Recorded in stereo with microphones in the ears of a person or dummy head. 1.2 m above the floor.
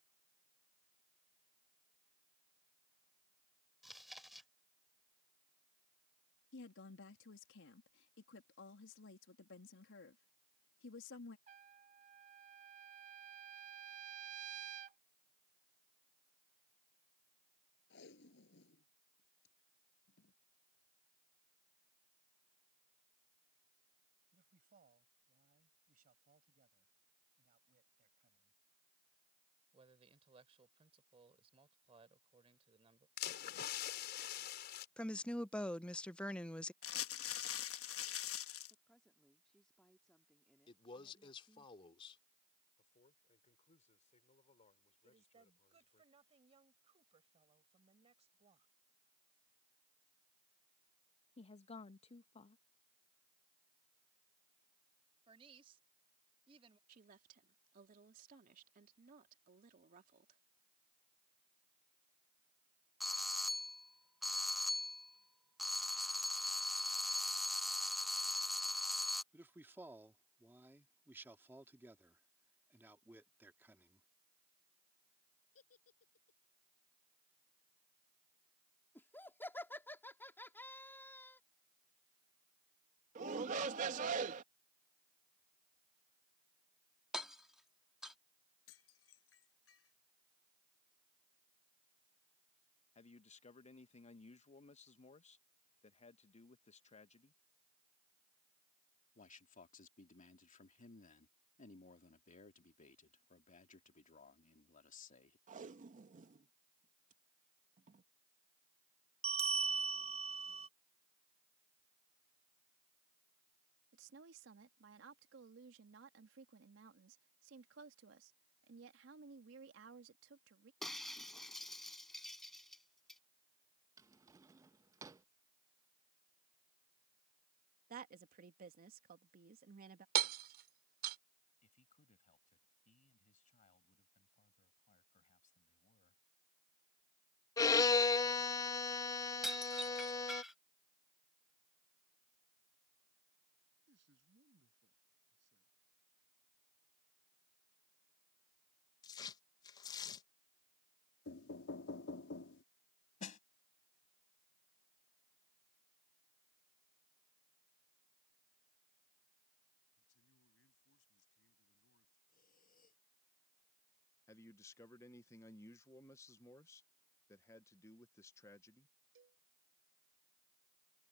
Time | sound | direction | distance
3.8 | chewing | centre (ahead or behind) | ?
6.5 | a woman speaking | 80° left | ?
11.5 | a trumpet | 45° right (ahead or behind) | ?
17.9 | tape being pulled | 70° left (ahead or behind) | ?
24.3 | a man speaking | 55° right (ahead or behind) | ?
29.7 | a man speaking | 35° right (ahead or behind) | ?
33.2 | a splash | 65° left (ahead or behind) | ?
35.0 | a woman speaking | 10° left (ahead or behind) | ?
36.8 | crumpling | 80° left | ?
38.7 | a woman speaking | 5° right (ahead or behind) | ?
40.7 | a man speaking | 30° left (ahead or behind) | ?
42.8 | a man speaking | 35° left (ahead or behind) | ?
45.0 | a woman speaking | 40° right (ahead or behind) | ?
51.4 | a woman speaking | 30° left (ahead or behind) | ?
55.3 | a woman speaking | 30° right (ahead or behind) | ?
56.9 | a woman speaking | 45° right (ahead or behind) | ?
63.0 | a doorbell | 5° left (ahead or behind) | ?
69.3 | a man speaking | 10° right (ahead or behind) | ?
75.5 | a giggle | 80° left | ?
79.0 | laughter | 5° left (ahead or behind) | ?
83.2 | a shout | 40° right (ahead or behind) | ?
87.1 | hammering | 5° right (ahead or behind) | ?
88.7 | dishes clattering | 75° left (ahead or behind) | ?
93.0 | a man speaking | 30° left (ahead or behind) | ?
99.2 | a man speaking | 40° left (ahead or behind) | ?
105.5 | tape being pulled | 45° right (ahead or behind) | ?
109.2 | a bell | 30° right (ahead or behind) | ?
113.9 | a woman speaking | 80° right | ?
120.8 | breaking glass | 5° left (ahead or behind) | ?
124.0 | a drawer | 20° right (ahead or behind) | ?
127.9 | a woman speaking | 55° right (ahead or behind) | ?
130.2 | hammering | 55° right (ahead or behind) | ?
131.6 | a man speaking | 35° left (ahead or behind) | ?
137.6 | a violin | 25° left (ahead or behind) | ?
139.4 | dishes clattering | 5° right (ahead or behind) | ?
143.9 | a man speaking | 70° right (ahead or behind) | ?
149.0 | tearing paper | 25° left (ahead or behind) | ?
151.2 | knocking | 75° left (ahead or behind) | ?
153.2 | a snare drum | 40° left (ahead or behind) | ?
160.0 | a man speaking | 80° left | ?
162.3 | breathing | 40° left (ahead or behind) | ?
164.3 | a man speaking | 20° left (ahead or behind) | ?
169.2 | a cowbell | 75° right (ahead or behind) | ?